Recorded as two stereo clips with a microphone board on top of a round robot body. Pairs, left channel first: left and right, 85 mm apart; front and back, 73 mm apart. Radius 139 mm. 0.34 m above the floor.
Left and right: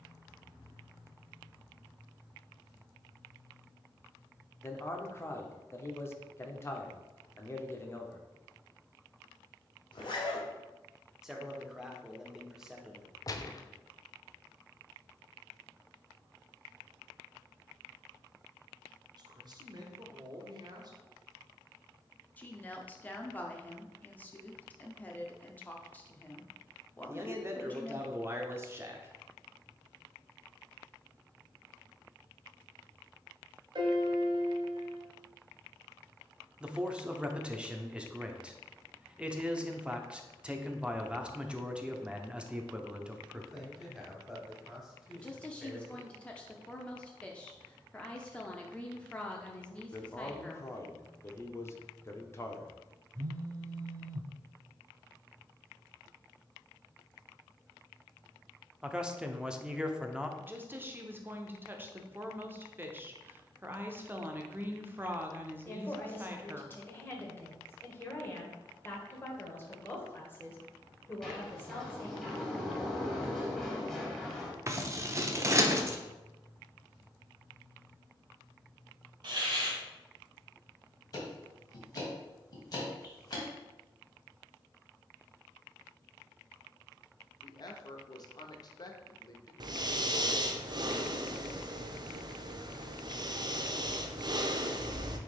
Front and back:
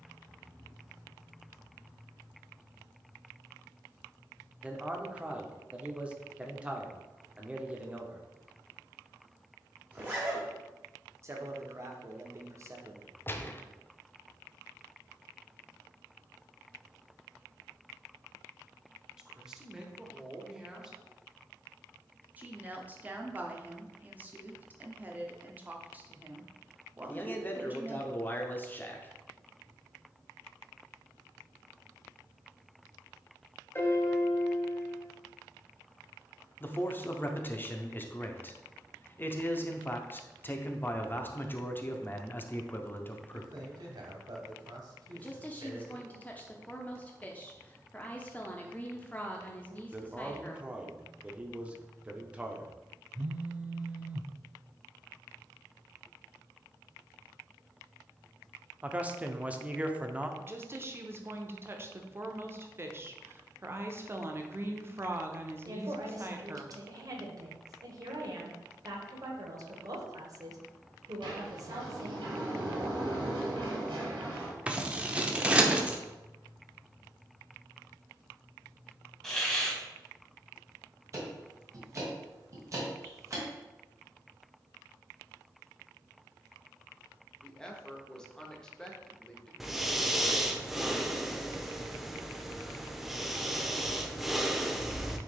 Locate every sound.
4.6 s a man speaking: 120° left, 1.2 m
9.9 s a zipper: 115° left, 2.0 m
11.2 s a man speaking: 170° right, 1.3 m
13.3 s a gunshot: 55° left, 0.7 m
19.2 s a man speaking: 100° right, 1.6 m
22.4 s a woman speaking: 140° left, 0.9 m
27.1 s a man speaking: 50° right, 0.9 m
33.8 s a piano: 60° right, 0.9 m
36.6 s a man speaking: 25° right, 1.0 m
43.3 s a man speaking: 175° right, 2.5 m
45.1 s a woman speaking: 35° left, 1.0 m
49.9 s a man speaking: 120° left, 1.1 m
53.1 s a phone buzzing: 115° right, 0.6 m
58.8 s a man speaking: 150° right, 0.8 m
60.4 s a woman speaking: 145° right, 1.0 m
65.7 s a woman speaking: 155° left, 1.7 m
71.2 s a sliding door: 175° left, 2.5 m
74.7 s scissors: 115° right, 1.0 m
79.2 s a hiss: 80° right, 2.5 m
81.1 s ticking: 135° left, 2 m
87.4 s a woman speaking: 75° left, 1.2 m
89.6 s breathing: 95° right, 0.8 m